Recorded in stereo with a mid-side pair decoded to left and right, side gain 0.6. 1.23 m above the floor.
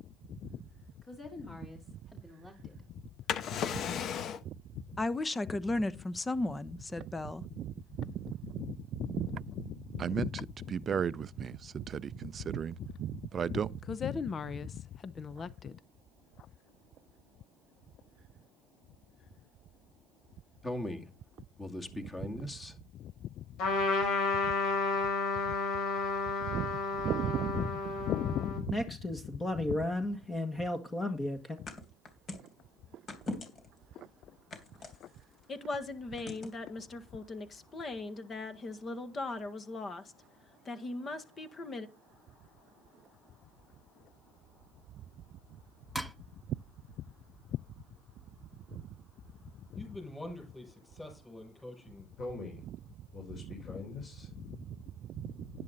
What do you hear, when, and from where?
1.0 s a woman speaking: 35° left, 3 m; by 2.8 s straight ahead, 2 m
3.3 s a drawer: 50° left, 0.8 m
5.0 s a woman speaking: 15° left, 0.8 m
10.0 s a man speaking: 35° right, 0.5 m
13.8 s a woman speaking: 35° left, 0.7 m
20.6 s a man speaking: 20° left, 2.5 m
23.6 s a trumpet: 65° left, 4.5 m
28.7 s a man speaking: 20° left, 1.6 m
31.7 s a thud: 40° left, 3 m
35.5 s a woman speaking: 35° left, 1.6 m
46.0 s dishes clattering: 5° left, 0.9 m
49.8 s a man speaking: 10° left, 7 m
52.2 s a man speaking: 40° left, 4.5 m